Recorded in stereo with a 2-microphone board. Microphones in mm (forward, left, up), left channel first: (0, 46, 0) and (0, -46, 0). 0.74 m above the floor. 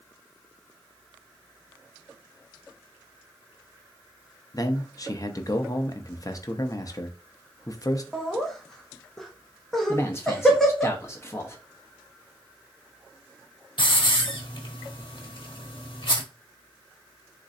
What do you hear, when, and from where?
4.5 s a man speaking: 40° left (ahead or behind), 0.5 m
8.1 s laughter: 5° left (ahead or behind), 0.7 m
9.9 s a man speaking: 30° left (ahead or behind), 0.7 m
13.8 s a hiss: 60° left (ahead or behind), 1.0 m